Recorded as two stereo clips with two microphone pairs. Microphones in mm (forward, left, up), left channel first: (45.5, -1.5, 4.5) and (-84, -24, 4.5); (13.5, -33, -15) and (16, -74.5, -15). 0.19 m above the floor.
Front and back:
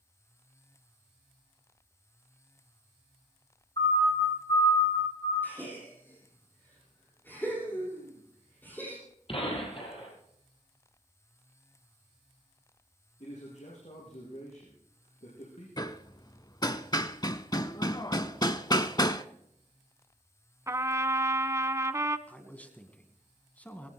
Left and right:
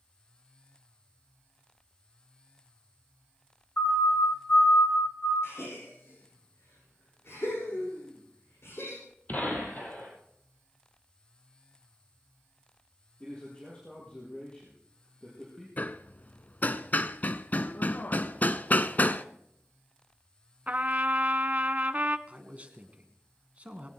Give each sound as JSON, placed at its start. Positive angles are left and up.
{"t": 3.8, "sound": "a siren", "azimuth_deg": 50, "distance_m": 4.0}
{"t": 5.4, "sound": "a gasp", "azimuth_deg": 85, "distance_m": 8.5}
{"t": 9.3, "sound": "a gunshot", "azimuth_deg": 50, "distance_m": 5.5}
{"t": 13.2, "sound": "a man speaking", "azimuth_deg": 30, "distance_m": 4.5}
{"t": 15.8, "sound": "hammering", "azimuth_deg": 60, "distance_m": 0.6}
{"t": 20.7, "sound": "a trumpet", "azimuth_deg": -115, "distance_m": 0.6}
{"t": 22.3, "sound": "a man speaking", "azimuth_deg": -60, "distance_m": 2.0}